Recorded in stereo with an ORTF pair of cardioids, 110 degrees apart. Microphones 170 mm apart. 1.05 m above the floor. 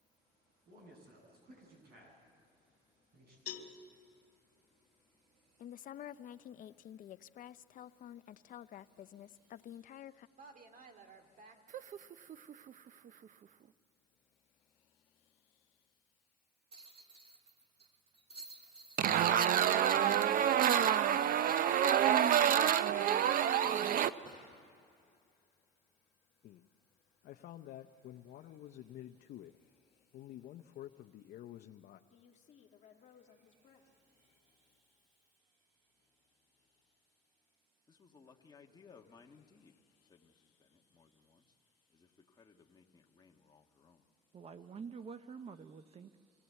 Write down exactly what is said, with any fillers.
Warm yourself as quick as you can. In the summer of nineteen eighteen, the express, telephone, and telegraph business of the entire country. Bobby and I let our back. I found that when water was admitted to it, only one-fourth of the air was embodied. Do you see the red rose on his breast? This was a lucky idea of mine indeed, said Missus Bennet more than once, as if the credit of making it rain were all her own. Well, I wonder what her mother would think.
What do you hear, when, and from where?
0.7 s a man speaking: 65° right, 8 m
3.5 s a cowbell: 60° left, 3 m
5.6 s a woman speaking: 50° left, 0.6 m
10.4 s a woman speaking: 55° right, 2.5 m
11.7 s laughter: 50° right, 0.7 m
16.7 s a rattle: 35° right, 2.5 m
19.0 s a zipper: 55° right, 0.6 m
24.2 s a drawer: 50° right, 9 m
26.4 s a man speaking: 65° left, 0.7 m
32.1 s a woman speaking: 45° left, 2.5 m
37.9 s a man speaking: 25° left, 1.6 m
44.3 s a woman speaking: 35° right, 0.8 m